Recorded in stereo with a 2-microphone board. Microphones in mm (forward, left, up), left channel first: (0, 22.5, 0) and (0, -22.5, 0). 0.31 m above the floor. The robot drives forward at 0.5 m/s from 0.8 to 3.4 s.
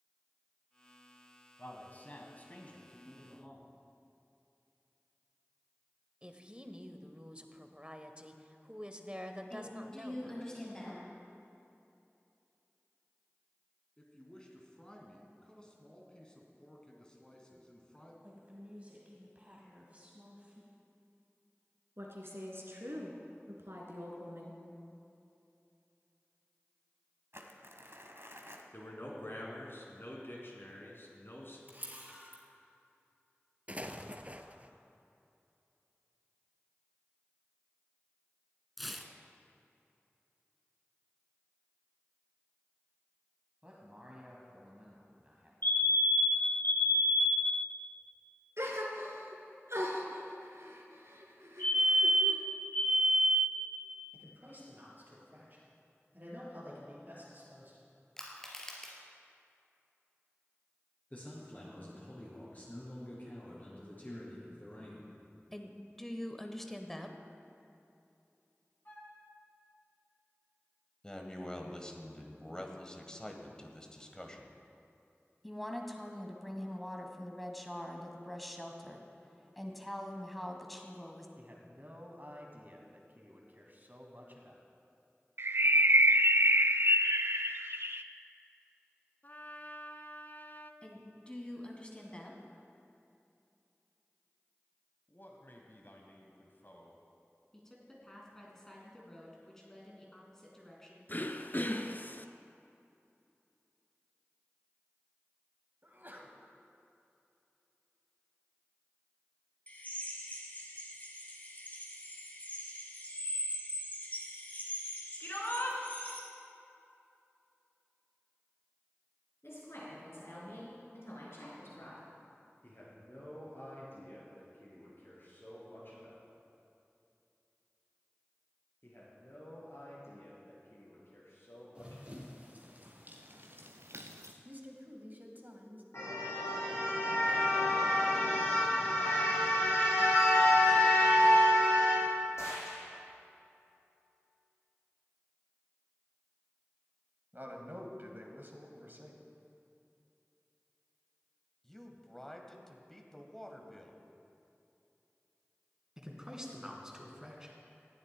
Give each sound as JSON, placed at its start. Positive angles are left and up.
{"t": 1.6, "sound": "a man speaking", "side_deg": 40, "distance_m": 2.5}
{"t": 6.2, "sound": "a woman speaking", "side_deg": -20, "distance_m": 1.0}
{"t": 9.5, "sound": "a woman speaking", "side_deg": 15, "distance_m": 6.5}
{"t": 14.0, "sound": "a man speaking", "side_deg": 20, "distance_m": 3.0}
{"t": 18.2, "sound": "a woman speaking", "side_deg": -30, "distance_m": 2.0}
{"t": 22.0, "sound": "a woman speaking", "side_deg": -60, "distance_m": 3.0}
{"t": 27.3, "sound": "crumpling", "side_deg": -60, "distance_m": 1.4}
{"t": 28.7, "sound": "a man speaking", "side_deg": 55, "distance_m": 3.5}
{"t": 31.7, "sound": "a camera shutter", "side_deg": -40, "distance_m": 3.0}
{"t": 33.7, "sound": "an explosion", "side_deg": -30, "distance_m": 0.9}
{"t": 38.8, "sound": "tearing paper", "side_deg": 0, "distance_m": 1.1}
{"t": 43.6, "sound": "a man speaking", "side_deg": -25, "distance_m": 2.0}
{"t": 45.6, "sound": "a fire alarm", "side_deg": 55, "distance_m": 3.5}
{"t": 48.6, "sound": "a gasp", "side_deg": -75, "distance_m": 2.0}
{"t": 51.6, "sound": "a fire alarm", "side_deg": 55, "distance_m": 4.5}
{"t": 54.1, "sound": "a man speaking", "side_deg": -40, "distance_m": 6.5}
{"t": 58.2, "sound": "crushing", "side_deg": 10, "distance_m": 3.0}
{"t": 61.1, "sound": "a man speaking", "side_deg": 35, "distance_m": 6.0}
{"t": 65.5, "sound": "a woman speaking", "side_deg": 5, "distance_m": 1.0}
{"t": 68.8, "sound": "a flute", "side_deg": 40, "distance_m": 3.0}
{"t": 71.0, "sound": "a man speaking", "side_deg": 15, "distance_m": 1.7}
{"t": 75.4, "sound": "a woman speaking", "side_deg": 0, "distance_m": 1.8}
{"t": 81.4, "sound": "a man speaking", "side_deg": -40, "distance_m": 2.5}
{"t": 85.4, "sound": "a bird", "side_deg": -60, "distance_m": 0.6}
{"t": 89.2, "sound": "a trumpet", "side_deg": 40, "distance_m": 0.8}
{"t": 90.8, "sound": "a woman speaking", "side_deg": 25, "distance_m": 2.5}
{"t": 95.1, "sound": "a man speaking", "side_deg": 50, "distance_m": 1.6}
{"t": 97.5, "sound": "a woman speaking", "side_deg": 10, "distance_m": 3.5}
{"t": 101.1, "sound": "throat clearing", "side_deg": 40, "distance_m": 0.7}
{"t": 105.8, "sound": "a sneeze", "side_deg": -45, "distance_m": 1.7}
{"t": 109.7, "sound": "a drill", "side_deg": 35, "distance_m": 3.0}
{"t": 115.2, "sound": "a shout", "side_deg": 55, "distance_m": 4.0}
{"t": 119.4, "sound": "a woman speaking", "side_deg": 65, "distance_m": 4.5}
{"t": 122.6, "sound": "a man speaking", "side_deg": 50, "distance_m": 6.5}
{"t": 128.8, "sound": "a man speaking", "side_deg": 65, "distance_m": 5.5}
{"t": 131.8, "sound": "running footsteps", "side_deg": -25, "distance_m": 4.0}
{"t": 134.4, "sound": "a woman speaking", "side_deg": -40, "distance_m": 2.0}
{"t": 135.9, "sound": "a car horn", "side_deg": 75, "distance_m": 6.5}
{"t": 142.4, "sound": "a gunshot", "side_deg": 80, "distance_m": 3.5}
{"t": 147.3, "sound": "a man speaking", "side_deg": -45, "distance_m": 2.0}
{"t": 151.6, "sound": "a man speaking", "side_deg": 10, "distance_m": 1.7}
{"t": 156.0, "sound": "a man speaking", "side_deg": -15, "distance_m": 3.0}